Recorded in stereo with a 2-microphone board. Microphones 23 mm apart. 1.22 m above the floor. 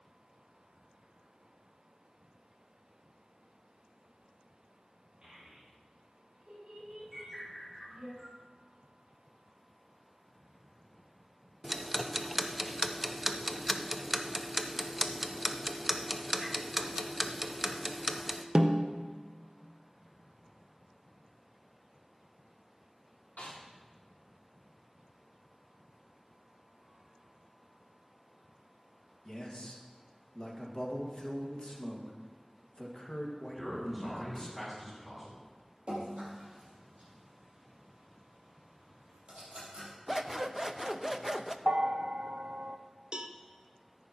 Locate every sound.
5.2 s a child speaking: 55° right (ahead or behind), 5 m; by 8.1 s 50° right (ahead or behind), 3 m
7.1 s a bird: 5° right (ahead or behind), 2.5 m
11.6 s ticking: 10° right (ahead or behind), 0.5 m
18.6 s a snare drum: 35° right (ahead or behind), 0.6 m
23.4 s a snare drum: 80° left, 4 m
29.2 s a man speaking: 40° left (ahead or behind), 1.7 m
33.5 s a man speaking: 10° right (ahead or behind), 5 m
35.9 s dripping: 60° right (ahead or behind), 5 m
40.1 s scissors: 30° right (ahead or behind), 0.5 m
41.6 s a bell: 55° right (ahead or behind), 0.6 m
43.1 s a cowbell: 40° right (ahead or behind), 0.7 m